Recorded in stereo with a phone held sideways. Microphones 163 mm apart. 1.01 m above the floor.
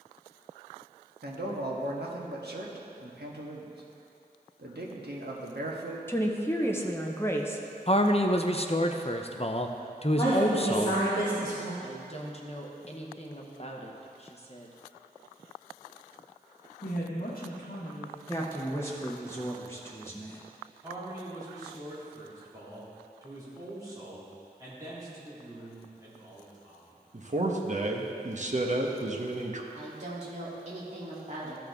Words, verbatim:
Sandoval wore nothing but shirt and pantaloons. The dignity of the barefoot... Turning furiously on Grace... Harmony was restored first of all to his own soul. I don't know anything about it, she said. He had much in common with the captain whispered his orders to his men. Harmony was restored first of all to his own soul, and thence to the room and all the The fourth day, he set out his many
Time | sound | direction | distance
1.2 | a man speaking | 80° right | 1.4 m
6.1 | a woman speaking | 15° left (ahead or behind) | 0.8 m
7.9 | a man speaking | 40° left (ahead or behind) | 0.5 m
10.1 | a woman speaking | 30° left (ahead or behind) | 3 m
11.8 | a woman speaking | 40° left (ahead or behind) | 1.0 m
16.8 | a woman speaking | 65° left (ahead or behind) | 1.2 m
18.3 | a man speaking | 15° left (ahead or behind) | 0.8 m
20.8 | a man speaking | 20° right (ahead or behind) | 3 m
27.1 | a man speaking | 45° right (ahead or behind) | 1.1 m
29.7 | a woman speaking | 45° right (ahead or behind) | 2.5 m